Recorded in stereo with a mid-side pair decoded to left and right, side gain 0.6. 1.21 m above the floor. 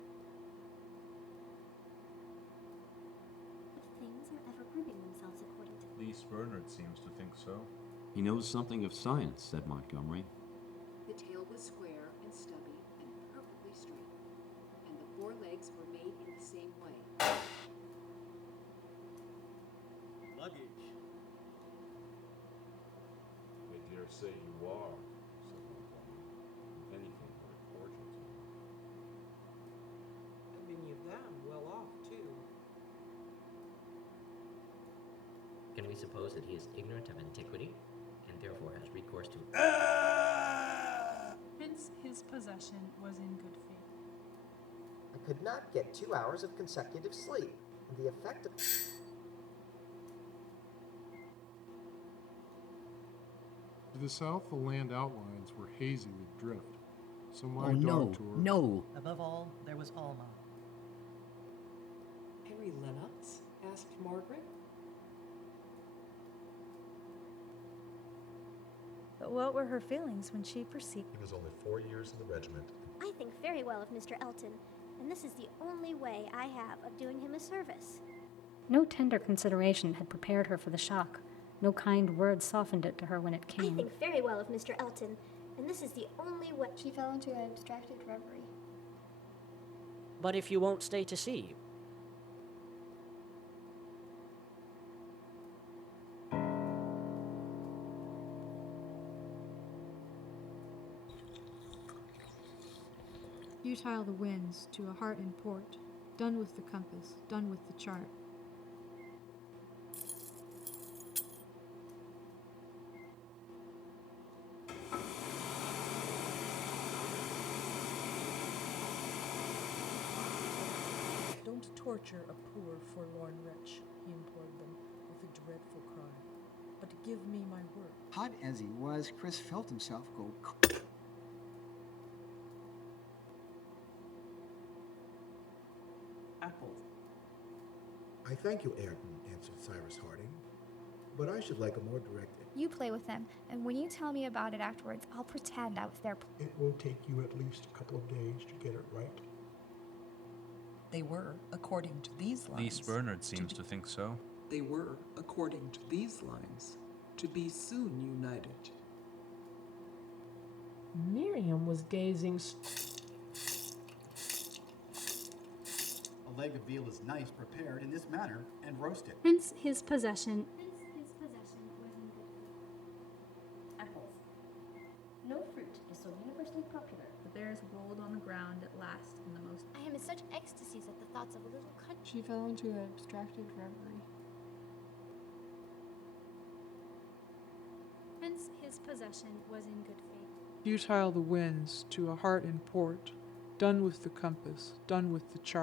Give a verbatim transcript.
If things are ever grouping themselves according to... At least Bernard seems to think so. He knows something of science, said Montgomery. The tail was square and stubby and perfectly straight, and the four legs were made in the same way. Luggage. I dare say you are, said Montgomery. Anything but cordial to me. And many of them well off, too. Can we suppose that he is ignorant of antiquity, and therefore has recourse to... Hence his possession was in good faith. I could not get two hours of consecutive sleep, and the effect of... To the south, the land outlines were hazy with drift, so my oh, dog no, tour... no! Above all, there was Alma. Harry Lennox? Asked Margaret. But what were her feelings when she perceived... He was only four years in the regiment. I think very well of Mister Elton, and this is the only way I have of doing him a service. No tender consideration had prepared her for the shock. No kind word softened it to her when it came. I think very well of Mister Elton, and this is the only way... She fell into an abstracted reverie. But if you won't stay to see... Futile the winds to a heart in port, done with the compass, done with the chart. Don't torture a poor, forlorn wretch, he implored them with a dreadful cry, but give me my work. Hot as he was, Chris felt himself go... Apples. I thank you, Ayrton, answered Cyrus Harding, but I should like a more direct... You play with them, and when you tell me about it afterwards, I'll pretend I was there. It will take you at least a couple of days to get it right. They were, according to these lines... At least Bernard seems to, to think so. They were, according to these lines, to be soon united. Miriam was gazing... St- A leg of veal is nice prepared in this manner and roasted. Hence his possession. Hence his possession was in good faith. Apples. No fruit is so universally popular. The bears rolled on the ground at last in the most... I am in such ecstasies at the thoughts of a little country. She fell into an abstracted reverie. Hence his possession was in good faith. Futile the winds to a heart in port, done with the compass, done with the chart.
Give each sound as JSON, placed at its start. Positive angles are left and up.
{"t": 3.8, "sound": "a woman speaking", "azimuth_deg": 65, "distance_m": 3.0}
{"t": 6.0, "sound": "a man speaking", "azimuth_deg": 45, "distance_m": 1.1}
{"t": 8.2, "sound": "a man speaking", "azimuth_deg": 45, "distance_m": 1.5}
{"t": 11.1, "sound": "a woman speaking", "azimuth_deg": 65, "distance_m": 3.5}
{"t": 17.2, "sound": "a gunshot", "azimuth_deg": 60, "distance_m": 1.8}
{"t": 20.3, "sound": "a man speaking", "azimuth_deg": 70, "distance_m": 5.0}
{"t": 23.7, "sound": "a man speaking", "azimuth_deg": 70, "distance_m": 5.0}
{"t": 30.5, "sound": "a woman speaking", "azimuth_deg": 70, "distance_m": 4.5}
{"t": 35.8, "sound": "a man speaking", "azimuth_deg": 65, "distance_m": 4.5}
{"t": 39.5, "sound": "a shout", "azimuth_deg": 65, "distance_m": 3.0}
{"t": 41.6, "sound": "a woman speaking", "azimuth_deg": 55, "distance_m": 1.6}
{"t": 45.1, "sound": "a man speaking", "azimuth_deg": 60, "distance_m": 5.0}
{"t": 48.6, "sound": "a doorbell", "azimuth_deg": 70, "distance_m": 3.5}
{"t": 53.9, "sound": "a man speaking", "azimuth_deg": 35, "distance_m": 1.2}
{"t": 57.6, "sound": "a man speaking", "azimuth_deg": 60, "distance_m": 0.5}
{"t": 58.9, "sound": "a man speaking", "azimuth_deg": -70, "distance_m": 0.9}
{"t": 62.5, "sound": "a woman speaking", "azimuth_deg": 60, "distance_m": 4.0}
{"t": 69.2, "sound": "a woman speaking", "azimuth_deg": 15, "distance_m": 0.7}
{"t": 71.1, "sound": "a man speaking", "azimuth_deg": 70, "distance_m": 5.5}
{"t": 73.0, "sound": "a woman speaking", "azimuth_deg": 50, "distance_m": 0.8}
{"t": 78.7, "sound": "a woman speaking", "azimuth_deg": 65, "distance_m": 0.8}
{"t": 83.6, "sound": "a woman speaking", "azimuth_deg": 60, "distance_m": 1.3}
{"t": 86.8, "sound": "a woman speaking", "azimuth_deg": 70, "distance_m": 3.0}
{"t": 90.2, "sound": "a man speaking", "azimuth_deg": -25, "distance_m": 0.5}
{"t": 96.3, "sound": "a piano", "azimuth_deg": 70, "distance_m": 3.5}
{"t": 101.1, "sound": "chewing", "azimuth_deg": 55, "distance_m": 2.5}
{"t": 103.6, "sound": "a woman speaking", "azimuth_deg": 35, "distance_m": 1.2}
{"t": 109.9, "sound": "keys jangling", "azimuth_deg": 5, "distance_m": 0.7}
{"t": 114.7, "sound": "a hair dryer", "azimuth_deg": 65, "distance_m": 3.0}
{"t": 121.5, "sound": "a woman speaking", "azimuth_deg": 50, "distance_m": 1.1}
{"t": 128.1, "sound": "a man speaking", "azimuth_deg": 40, "distance_m": 1.2}
{"t": 130.6, "sound": "hammering", "azimuth_deg": 60, "distance_m": 3.5}
{"t": 136.4, "sound": "a woman speaking", "azimuth_deg": 70, "distance_m": 3.5}
{"t": 138.2, "sound": "a man speaking", "azimuth_deg": 65, "distance_m": 4.5}
{"t": 142.6, "sound": "a woman speaking", "azimuth_deg": -10, "distance_m": 0.7}
{"t": 146.4, "sound": "a man speaking", "azimuth_deg": 70, "distance_m": 4.5}
{"t": 150.9, "sound": "a woman speaking", "azimuth_deg": 50, "distance_m": 1.3}
{"t": 152.5, "sound": "a man speaking", "azimuth_deg": -30, "distance_m": 0.7}
{"t": 154.5, "sound": "a woman speaking", "azimuth_deg": 65, "distance_m": 3.5}
{"t": 160.9, "sound": "a woman speaking", "azimuth_deg": 30, "distance_m": 0.8}
{"t": 162.6, "sound": "a running tap", "azimuth_deg": 10, "distance_m": 0.8}
{"t": 166.3, "sound": "a man speaking", "azimuth_deg": 70, "distance_m": 3.5}
{"t": 169.2, "sound": "a woman speaking", "azimuth_deg": -5, "distance_m": 0.5}
{"t": 170.6, "sound": "a woman speaking", "azimuth_deg": 65, "distance_m": 3.0}
{"t": 173.8, "sound": "a woman speaking", "azimuth_deg": 70, "distance_m": 3.5}
{"t": 177.2, "sound": "a woman speaking", "azimuth_deg": 55, "distance_m": 2.0}
{"t": 179.7, "sound": "a woman speaking", "azimuth_deg": 50, "distance_m": 1.1}
{"t": 182.1, "sound": "a woman speaking", "azimuth_deg": 55, "distance_m": 2.0}
{"t": 188.2, "sound": "a woman speaking", "azimuth_deg": 50, "distance_m": 1.1}
{"t": 190.7, "sound": "a woman speaking", "azimuth_deg": 40, "distance_m": 0.6}